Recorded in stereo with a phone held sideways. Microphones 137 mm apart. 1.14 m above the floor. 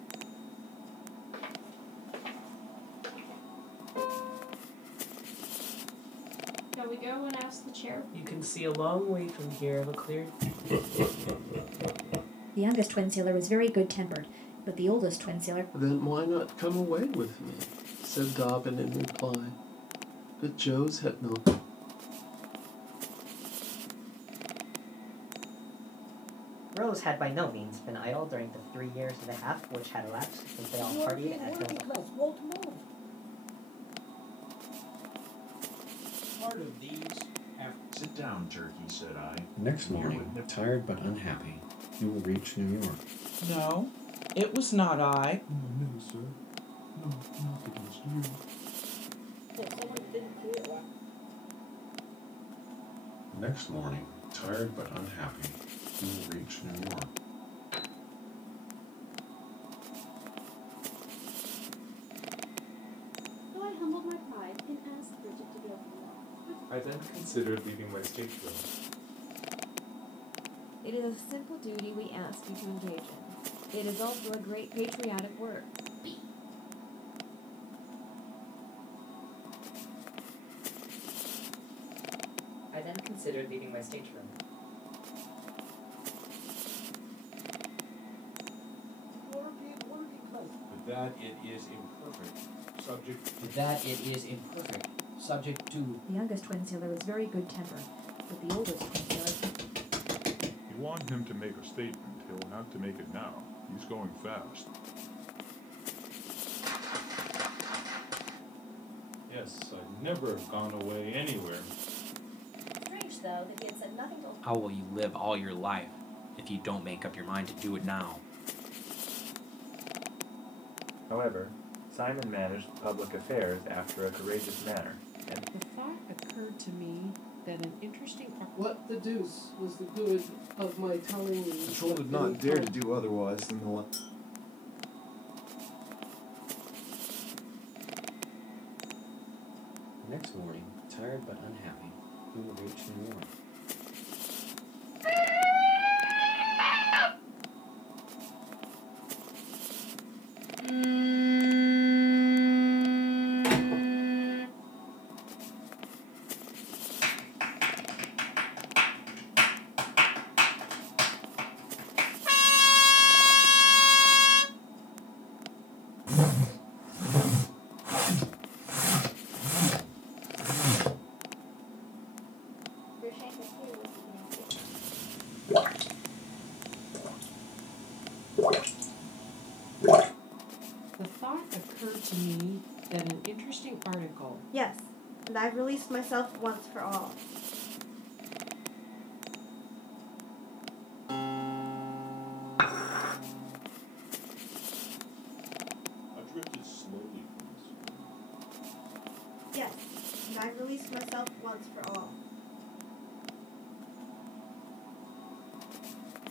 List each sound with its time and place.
1.3 s footsteps: 55° right (ahead or behind), 3 m; by 3.4 s 50° right (ahead or behind), 1.8 m
4.0 s a piano: 60° right (ahead or behind), 1.8 m
6.8 s a woman speaking: 60° right (ahead or behind), 2.5 m
8.1 s a woman speaking: 10° left (ahead or behind), 1.2 m
10.4 s laughter: 70° right (ahead or behind), 2.5 m
12.6 s a woman speaking: 75° right (ahead or behind), 0.7 m
15.7 s a woman speaking: 25° left (ahead or behind), 0.8 m
21.5 s a thud: 30° right (ahead or behind), 1.2 m
26.7 s a man speaking: 20° right (ahead or behind), 0.9 m
30.8 s a man speaking: 45° left (ahead or behind), 0.8 m
36.4 s a man speaking: 40° right (ahead or behind), 1.9 m
37.9 s a man speaking: 25° right (ahead or behind), 1.5 m
39.6 s a man speaking: 70° left (ahead or behind), 0.9 m
43.4 s a woman speaking: 45° left (ahead or behind), 0.6 m
45.5 s a man speaking: 40° left (ahead or behind), 0.8 m
49.6 s a microwave: 70° right (ahead or behind), 0.6 m
53.3 s a man speaking: 10° left (ahead or behind), 1.3 m
57.7 s a piano: 55° right (ahead or behind), 1.7 m
63.5 s a woman speaking: 75° right (ahead or behind), 1.9 m
66.7 s a man speaking: 40° right (ahead or behind), 1.8 m
70.8 s a woman speaking: 40° left (ahead or behind), 0.6 m
76.0 s whispering: 30° right (ahead or behind), 0.7 m
82.7 s a man speaking: 70° right (ahead or behind), 1.8 m
89.1 s a man speaking: 70° right (ahead or behind), 2 m
90.7 s a man speaking: 20° right (ahead or behind), 1.4 m
93.4 s a man speaking: 60° right (ahead or behind), 2.5 m
96.1 s a woman speaking: 10° right (ahead or behind), 0.6 m
98.5 s a clap: 80° right, 1.8 m
100.7 s a man speaking: 10° right (ahead or behind), 0.6 m
106.6 s a whoosh: 30° right (ahead or behind), 0.8 m
109.3 s a man speaking: 85° right, 1.8 m
112.8 s a woman speaking: 75° right (ahead or behind), 2.5 m
114.4 s a man speaking: centre (ahead or behind), 0.5 m
121.1 s a man speaking: 75° right (ahead or behind), 1.1 m
125.5 s a woman speaking: 80° right, 0.5 m
128.6 s a woman speaking: 50° right (ahead or behind), 1.7 m
131.7 s a man speaking: 15° left (ahead or behind), 0.7 m
133.9 s a clink: 80° right, 1.9 m
140.0 s a man speaking: 85° right, 2 m
145.0 s a scream: 5° right (ahead or behind), 1.0 m
150.6 s a violin: 70° right (ahead or behind), 1.9 m
153.4 s a door slam: 10° left (ahead or behind), 0.8 m
157.0 s a clap: 65° right (ahead or behind), 2.5 m
162.2 s a trumpet: 15° right (ahead or behind), 0.7 m
166.1 s a whoosh: 15° right (ahead or behind), 0.5 m
173.0 s a woman speaking: 25° left (ahead or behind), 1.3 m
174.5 s a pop: 50° left (ahead or behind), 0.8 m
181.0 s a woman speaking: 55° right (ahead or behind), 1.1 m
184.5 s a woman speaking: 10° left (ahead or behind), 1.0 m
191.1 s a guitar: 30° right (ahead or behind), 1.1 m
192.6 s dishes clattering: 40° left (ahead or behind), 1.1 m
196.1 s a man speaking: 60° right (ahead or behind), 1.6 m
199.5 s a woman speaking: 55° right (ahead or behind), 2.5 m